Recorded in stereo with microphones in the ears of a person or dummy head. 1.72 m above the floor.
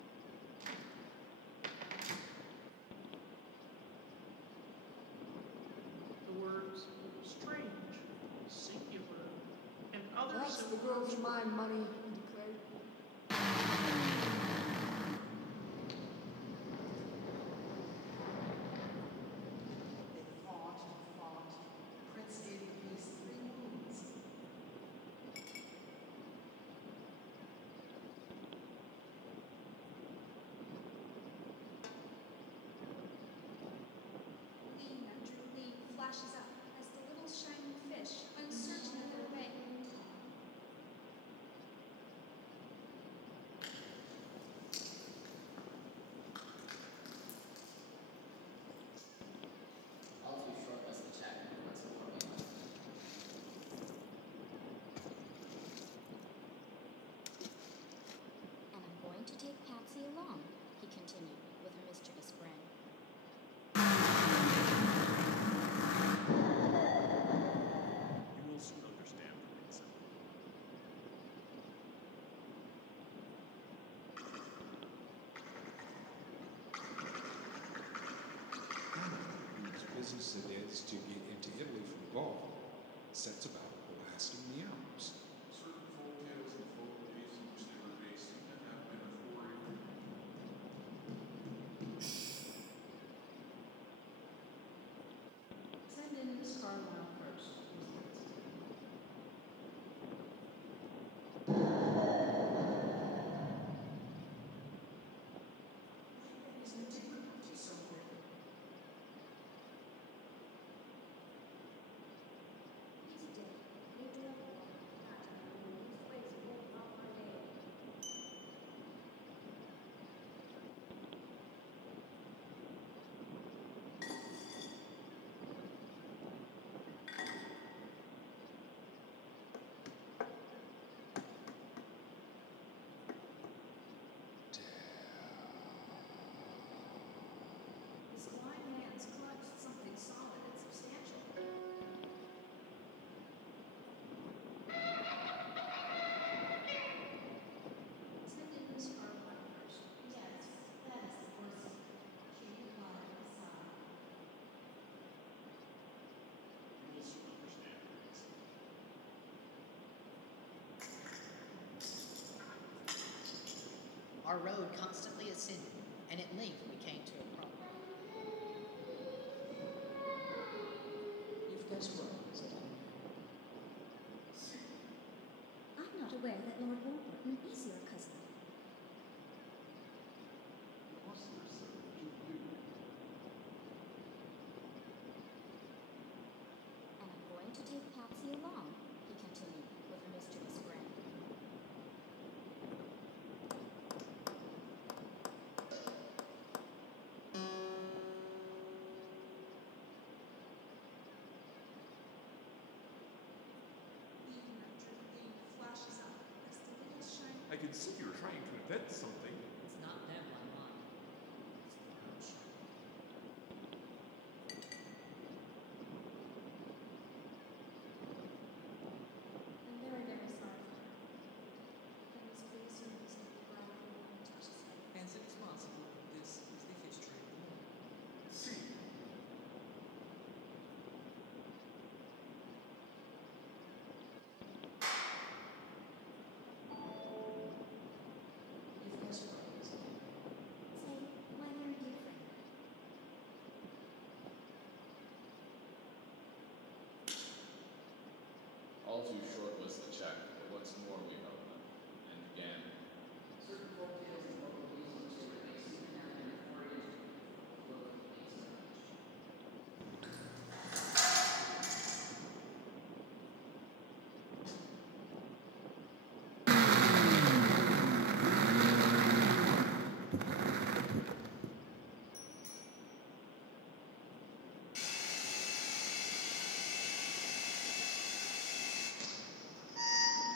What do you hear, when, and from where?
0.6 s a cupboard door: 40° right (ahead or behind), 0.7 m
6.3 s a woman speaking: 60° right (ahead or behind), 1.3 m
10.3 s a woman speaking: 15° left (ahead or behind), 1.6 m
13.3 s a drill: centre (ahead or behind), 1.2 m
15.3 s snoring: 40° left (ahead or behind), 2 m
20.1 s a woman speaking: 5° left (ahead or behind), 4.5 m
25.4 s a clink: 65° left (ahead or behind), 2 m
31.8 s a snare drum: 80° left, 1.1 m
34.7 s a woman speaking: 30° left (ahead or behind), 1.7 m
38.5 s a woman speaking: 90° right, 3 m
43.6 s tearing paper: 25° left (ahead or behind), 1.8 m
50.2 s a man speaking: 75° right (ahead or behind), 6.5 m
52.2 s a splash: 70° left (ahead or behind), 0.5 m
58.7 s a woman speaking: 5° right (ahead or behind), 0.8 m
63.8 s a drill: 85° left, 1.7 m
66.3 s an explosion: 65° left (ahead or behind), 1.0 m
68.3 s a man speaking: 75° left (ahead or behind), 1.0 m
74.2 s typing on a keyboard: 10° left (ahead or behind), 5 m
79.0 s a man speaking: 45° right (ahead or behind), 1.0 m
85.5 s a man speaking: 65° right (ahead or behind), 6.5 m
89.6 s footsteps: 65° right (ahead or behind), 4.5 m
92.0 s breathing: 30° right (ahead or behind), 1.0 m
95.9 s a woman speaking: 35° left (ahead or behind), 1.4 m
101.5 s an explosion: 25° right (ahead or behind), 1.8 m
106.1 s a woman speaking: 55° right (ahead or behind), 4.5 m
113.1 s a woman speaking: 70° left (ahead or behind), 5 m
118.0 s a clink: 35° right (ahead or behind), 2.5 m
124.0 s dishes clattering: 60° left (ahead or behind), 1.9 m
129.5 s knocking: 70° left (ahead or behind), 0.8 m
134.5 s whispering: 20° left (ahead or behind), 0.6 m
138.1 s a woman speaking: 70° left (ahead or behind), 2.5 m
141.4 s a piano: 65° right (ahead or behind), 0.8 m
144.7 s a scream: 65° left (ahead or behind), 5 m
148.3 s a woman speaking: 60° right (ahead or behind), 5 m
150.0 s a woman speaking: 35° right (ahead or behind), 2.5 m
156.7 s a man speaking: 50° right (ahead or behind), 4.5 m
160.8 s crushing: 5° left (ahead or behind), 5 m
164.2 s a man speaking: 35° left (ahead or behind), 1.3 m
167.6 s singing: 25° right (ahead or behind), 5 m
171.5 s a woman speaking: 25° left (ahead or behind), 4 m
174.3 s a man speaking: 20° right (ahead or behind), 5.5 m
175.8 s a woman speaking: 30° left (ahead or behind), 0.9 m
180.9 s a man speaking: 5° right (ahead or behind), 1.7 m
187.0 s a woman speaking: 10° left (ahead or behind), 1.1 m
193.5 s tapping: 85° left, 0.6 m
195.7 s a cowbell: 50° right (ahead or behind), 3.5 m
197.3 s a guitar: 45° left (ahead or behind), 1.2 m
204.2 s a woman speaking: 75° right (ahead or behind), 2.5 m
207.5 s a man speaking: 75° left (ahead or behind), 1.2 m
209.7 s a man speaking: 60° right (ahead or behind), 0.9 m
214.5 s a clink: 30° left (ahead or behind), 1.2 m
219.7 s a woman speaking: 20° left (ahead or behind), 3.5 m
224.9 s a man speaking: 60° left (ahead or behind), 1.7 m
228.3 s a man speaking: 20° left (ahead or behind), 3 m
234.8 s a clap: 75° right (ahead or behind), 4.5 m
236.7 s a ringtone: 55° right (ahead or behind), 6 m
238.8 s a woman speaking: 55° right (ahead or behind), 7 m
240.8 s a woman speaking: 30° left (ahead or behind), 3 m
247.1 s writing: 40° right (ahead or behind), 2.5 m
248.8 s a man speaking: 25° right (ahead or behind), 1.5 m
253.4 s a man speaking: 40° right (ahead or behind), 3.5 m
259.8 s a dropped coin: 25° right (ahead or behind), 6 m
264.4 s a snare drum: 35° left (ahead or behind), 3.5 m
266.5 s a drill: 50° right (ahead or behind), 0.6 m
272.1 s a bicycle bell: 10° left (ahead or behind), 4.5 m
274.8 s a hair dryer: 45° left (ahead or behind), 3 m
279.0 s an alarm: 60° right (ahead or behind), 5 m